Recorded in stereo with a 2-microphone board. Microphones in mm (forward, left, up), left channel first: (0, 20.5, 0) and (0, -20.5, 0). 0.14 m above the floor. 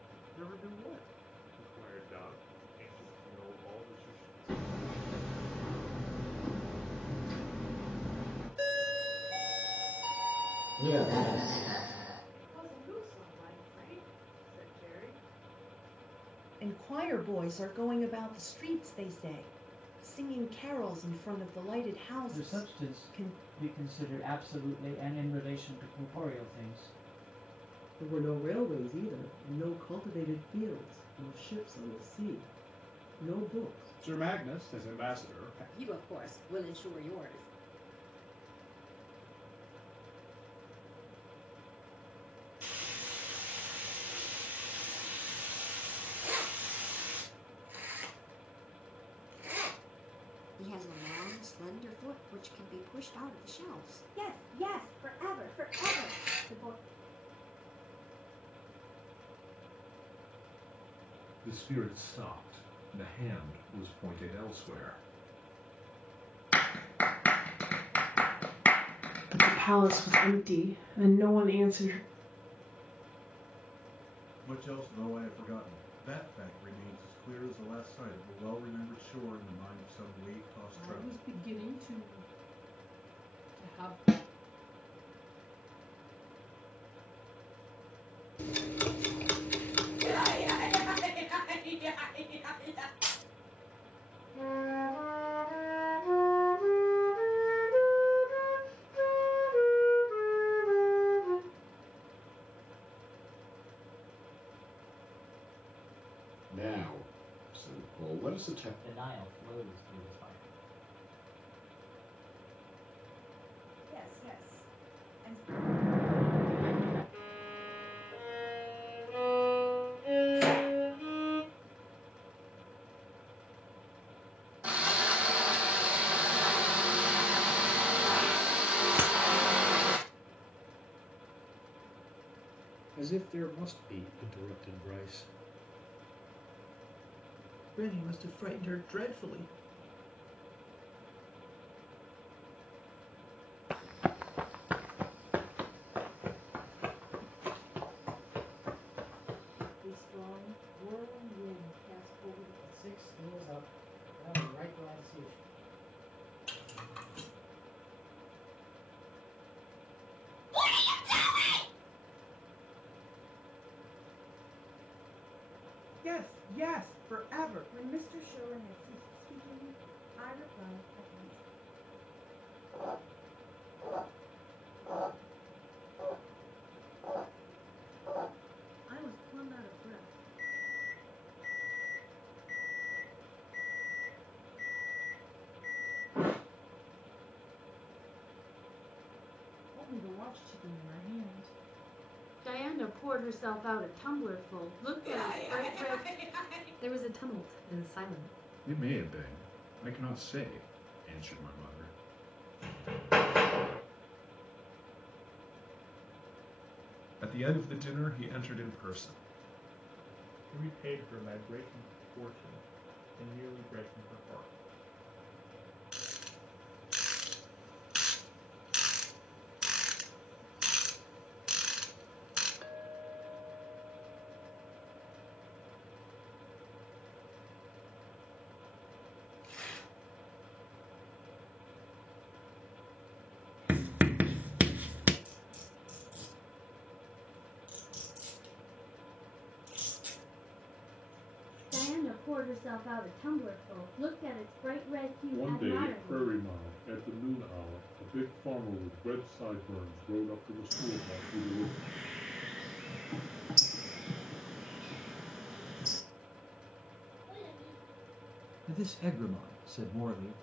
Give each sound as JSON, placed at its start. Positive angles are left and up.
{"t": 0.3, "sound": "a man speaking", "side_deg": 10, "distance_m": 1.2}
{"t": 4.5, "sound": "hammering", "side_deg": -5, "distance_m": 5.0}
{"t": 8.6, "sound": "a doorbell", "side_deg": -45, "distance_m": 2.5}
{"t": 12.3, "sound": "a woman speaking", "side_deg": -20, "distance_m": 6.5}
{"t": 16.6, "sound": "a woman speaking", "side_deg": 0, "distance_m": 2.5}
{"t": 22.3, "sound": "a man speaking", "side_deg": -30, "distance_m": 6.0}
{"t": 28.0, "sound": "a woman speaking", "side_deg": 15, "distance_m": 1.4}
{"t": 34.0, "sound": "a man speaking", "side_deg": -20, "distance_m": 2.5}
{"t": 35.7, "sound": "a woman speaking", "side_deg": 20, "distance_m": 1.6}
{"t": 42.6, "sound": "frying", "side_deg": -45, "distance_m": 3.5}
{"t": 46.2, "sound": "keys jangling", "side_deg": -55, "distance_m": 1.5}
{"t": 50.6, "sound": "a woman speaking", "side_deg": 10, "distance_m": 1.2}
{"t": 54.2, "sound": "a woman speaking", "side_deg": -50, "distance_m": 4.5}
{"t": 55.7, "sound": "a camera shutter", "side_deg": -25, "distance_m": 1.9}
{"t": 61.4, "sound": "a man speaking", "side_deg": -45, "distance_m": 2.0}
{"t": 66.5, "sound": "a clap", "side_deg": 40, "distance_m": 1.8}
{"t": 69.3, "sound": "a woman speaking", "side_deg": -55, "distance_m": 2.5}
{"t": 74.5, "sound": "a man speaking", "side_deg": 35, "distance_m": 1.7}
{"t": 80.8, "sound": "a woman speaking", "side_deg": -25, "distance_m": 3.0}
{"t": 84.1, "sound": "a snare drum", "side_deg": -10, "distance_m": 0.8}
{"t": 88.4, "sound": "ticking", "side_deg": 50, "distance_m": 0.9}
{"t": 90.0, "sound": "laughter", "side_deg": -15, "distance_m": 6.5}
{"t": 93.0, "sound": "a camera shutter", "side_deg": -35, "distance_m": 2.5}
{"t": 94.3, "sound": "a flute", "side_deg": 15, "distance_m": 3.5}
{"t": 106.5, "sound": "a man speaking", "side_deg": -35, "distance_m": 4.5}
{"t": 108.8, "sound": "a man speaking", "side_deg": -50, "distance_m": 5.0}
{"t": 113.9, "sound": "a woman speaking", "side_deg": -70, "distance_m": 4.5}
{"t": 115.5, "sound": "a splash", "side_deg": -45, "distance_m": 1.4}
{"t": 117.1, "sound": "a violin", "side_deg": -30, "distance_m": 3.5}
{"t": 120.4, "sound": "a gunshot", "side_deg": -5, "distance_m": 2.0}
{"t": 124.6, "sound": "sawing", "side_deg": -35, "distance_m": 1.4}
{"t": 129.0, "sound": "breaking glass", "side_deg": -70, "distance_m": 1.2}
{"t": 133.0, "sound": "a man speaking", "side_deg": 10, "distance_m": 3.0}
{"t": 137.8, "sound": "a man speaking", "side_deg": 25, "distance_m": 1.6}
{"t": 143.7, "sound": "running footsteps", "side_deg": -10, "distance_m": 0.6}
{"t": 149.8, "sound": "a woman speaking", "side_deg": -60, "distance_m": 3.0}
{"t": 152.6, "sound": "a man speaking", "side_deg": -35, "distance_m": 5.5}
{"t": 154.3, "sound": "a snare drum", "side_deg": 50, "distance_m": 1.1}
{"t": 156.5, "sound": "a rattle", "side_deg": 10, "distance_m": 3.0}
{"t": 160.5, "sound": "a shout", "side_deg": 20, "distance_m": 5.5}
{"t": 166.0, "sound": "a woman speaking", "side_deg": -55, "distance_m": 2.0}
{"t": 167.7, "sound": "a woman speaking", "side_deg": -55, "distance_m": 1.8}
{"t": 172.7, "sound": "a squeak", "side_deg": -25, "distance_m": 3.5}
{"t": 178.9, "sound": "a woman speaking", "side_deg": -35, "distance_m": 1.8}
{"t": 180.4, "sound": "an alarm clock", "side_deg": 10, "distance_m": 2.5}
{"t": 186.2, "sound": "a thud", "side_deg": -65, "distance_m": 3.5}
{"t": 189.7, "sound": "a woman speaking", "side_deg": -35, "distance_m": 1.7}
{"t": 192.4, "sound": "a woman speaking", "side_deg": 20, "distance_m": 1.5}
{"t": 195.1, "sound": "laughter", "side_deg": 5, "distance_m": 1.4}
{"t": 196.8, "sound": "a woman speaking", "side_deg": 20, "distance_m": 1.7}
{"t": 198.7, "sound": "a man speaking", "side_deg": -15, "distance_m": 1.8}
{"t": 202.6, "sound": "hammering", "side_deg": -10, "distance_m": 3.5}
{"t": 207.2, "sound": "a man speaking", "side_deg": 25, "distance_m": 1.5}
{"t": 210.5, "sound": "a man speaking", "side_deg": -40, "distance_m": 1.9}
{"t": 215.9, "sound": "a rattle", "side_deg": -20, "distance_m": 1.1}
{"t": 222.6, "sound": "a clink", "side_deg": -30, "distance_m": 0.8}
{"t": 229.4, "sound": "tearing paper", "side_deg": 20, "distance_m": 1.7}
{"t": 233.7, "sound": "writing", "side_deg": -50, "distance_m": 0.6}
{"t": 235.2, "sound": "cutlery clinking", "side_deg": -45, "distance_m": 2.5}
{"t": 241.7, "sound": "a woman speaking", "side_deg": -25, "distance_m": 3.0}
{"t": 245.3, "sound": "a man speaking", "side_deg": -20, "distance_m": 2.5}
{"t": 250.7, "sound": "a bird", "side_deg": -15, "distance_m": 1.0}
{"t": 257.3, "sound": "a child speaking", "side_deg": -15, "distance_m": 6.5}
{"t": 258.7, "sound": "a man speaking", "side_deg": -20, "distance_m": 1.0}